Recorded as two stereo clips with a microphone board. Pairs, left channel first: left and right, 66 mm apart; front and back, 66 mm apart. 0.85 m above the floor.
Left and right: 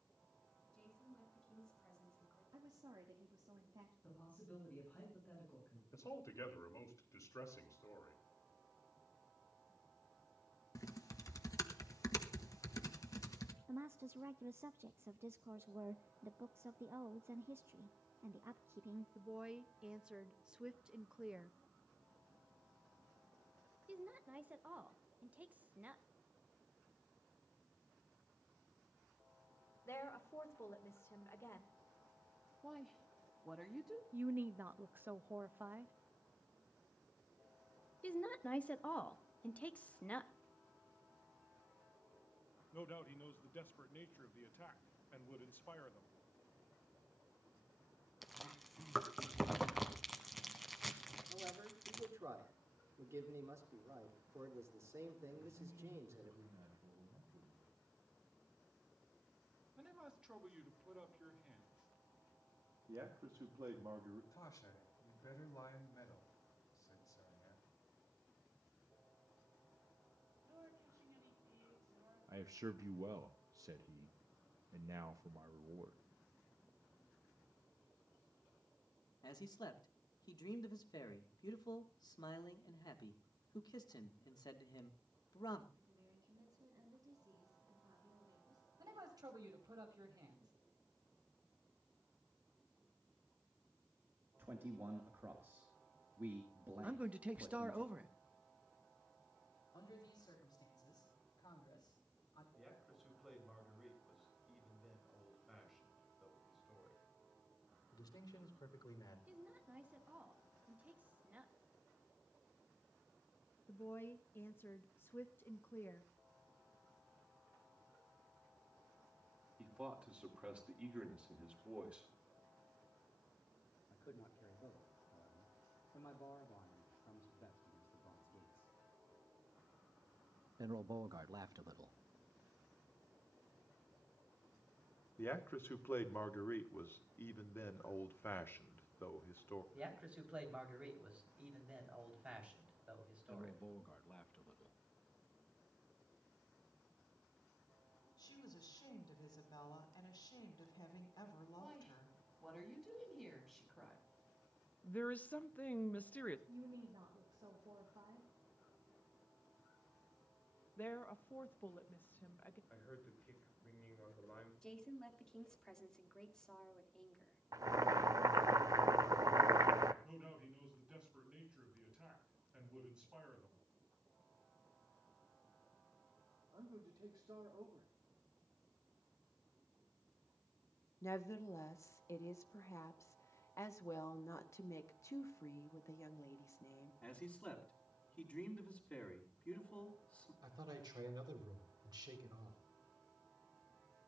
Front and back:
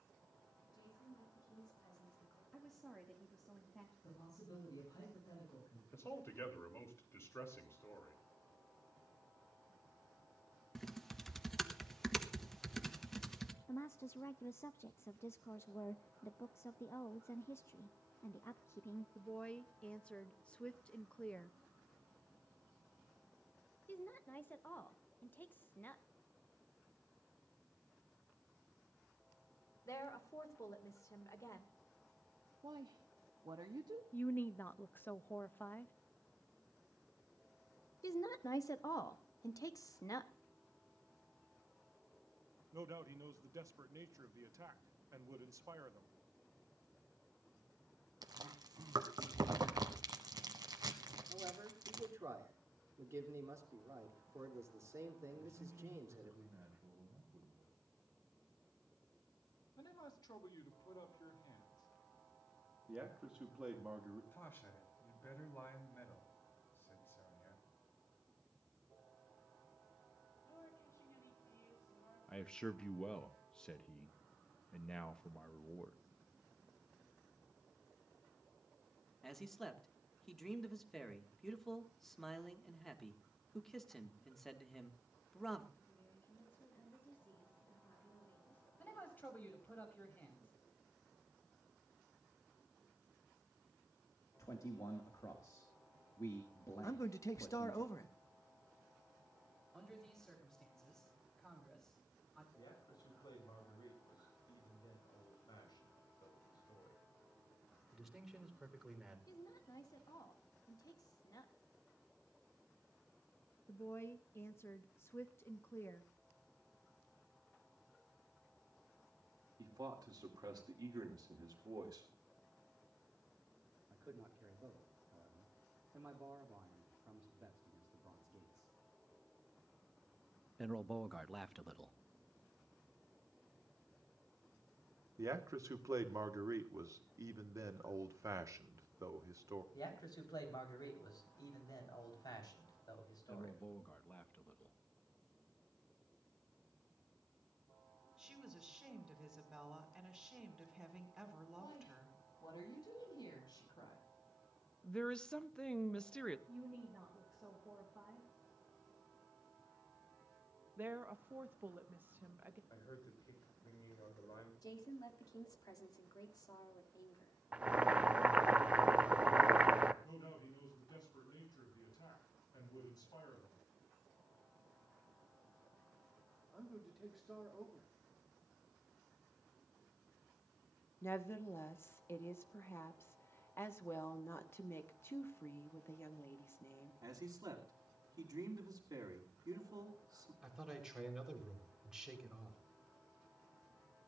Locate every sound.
0.7 s a woman speaking: 10° left, 8.5 m
2.5 s a woman speaking: 85° right, 2 m
4.0 s a man speaking: 20° left, 9.5 m
5.9 s a man speaking: 50° left, 3 m
10.8 s typing on a keyboard: 80° left, 1.1 m
13.7 s a woman speaking: 45° right, 0.5 m
19.1 s a woman speaking: 35° right, 0.6 m
23.9 s a woman speaking: 40° right, 0.9 m
29.9 s a woman speaking: 40° left, 2 m
32.6 s a woman speaking: straight behind, 0.9 m
34.1 s a woman speaking: 45° right, 0.5 m
38.0 s a woman speaking: 20° left, 1.0 m
42.7 s a man speaking: 150° left, 1.2 m
48.2 s chewing: straight behind, 1.5 m
51.3 s a man speaking: 135° right, 3 m
55.3 s a man speaking: 115° right, 4.5 m
59.8 s a man speaking: 15° right, 3 m
62.9 s a man speaking: 110° right, 1.8 m
64.3 s a man speaking: 55° left, 4 m
70.5 s a woman speaking: 50° right, 4.5 m
72.3 s a man speaking: 75° right, 0.8 m
79.2 s a man speaking: 85° left, 1.8 m
85.7 s a woman speaking: 60° right, 8.5 m
88.8 s a man speaking: 65° right, 6 m
94.4 s a man speaking: 35° right, 2 m
96.8 s a man speaking: 25° right, 1.2 m
99.7 s a man speaking: 80° left, 4 m
102.5 s a man speaking: 5° right, 8 m
107.9 s a man speaking: 95° left, 3.5 m
109.3 s a woman speaking: 25° right, 2 m
113.7 s a woman speaking: 40° left, 1.1 m
119.6 s a man speaking: 160° right, 2.5 m
123.9 s a man speaking: 110° left, 1.9 m
130.6 s a man speaking: 90° right, 0.6 m
135.2 s a man speaking: 145° left, 1.4 m
139.7 s a man speaking: 20° right, 4.5 m
143.3 s a man speaking: 35° left, 1.1 m
148.2 s a woman speaking: 95° left, 4.5 m
151.6 s a woman speaking: straight ahead, 8 m
154.8 s a woman speaking: 60° left, 0.7 m
156.5 s a woman speaking: 95° right, 7 m
160.8 s a woman speaking: 135° left, 1.1 m
162.7 s a man speaking: 20° left, 5 m
164.6 s a woman speaking: 10° left, 2.5 m
167.5 s boiling: 110° right, 0.8 m
170.0 s a man speaking: 15° right, 9.5 m
176.5 s a man speaking: 95° right, 2.5 m
181.0 s a woman speaking: 50° left, 1.4 m
187.0 s a man speaking: 155° left, 2.5 m
190.4 s a man speaking: 100° right, 4 m